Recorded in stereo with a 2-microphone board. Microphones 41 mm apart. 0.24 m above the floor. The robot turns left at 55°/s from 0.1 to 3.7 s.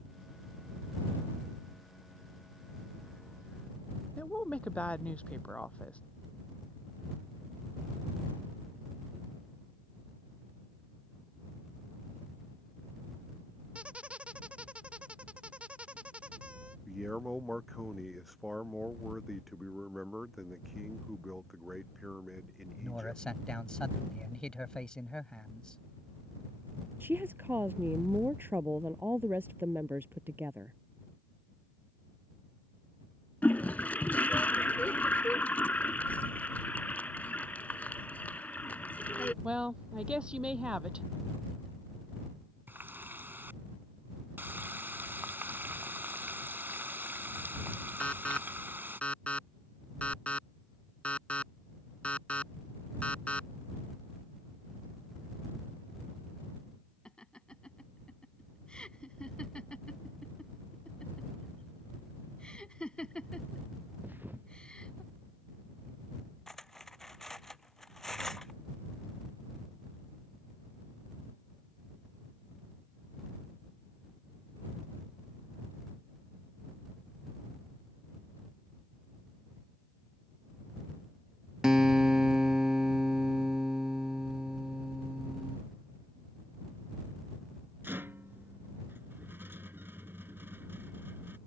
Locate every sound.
4.2 s a woman speaking: 35° left (ahead or behind)
13.8 s a squeak: 30° right (ahead or behind)
16.9 s a man speaking: 5° right (ahead or behind)
22.8 s a man speaking: 20° left (ahead or behind)
27.0 s a woman speaking: 60° right (ahead or behind)
33.4 s a toilet flushing: 45° left (ahead or behind)
39.4 s a woman speaking: 25° right (ahead or behind)
42.7 s a running tap: 55° right (ahead or behind)
48.0 s an alarm: 35° left (ahead or behind)
57.0 s laughter: 25° left (ahead or behind)
64.0 s a thud: 45° right (ahead or behind)
66.5 s cutlery clinking: 15° left (ahead or behind)
81.6 s a guitar: 10° right (ahead or behind)
87.8 s a rattle: 60° right (ahead or behind)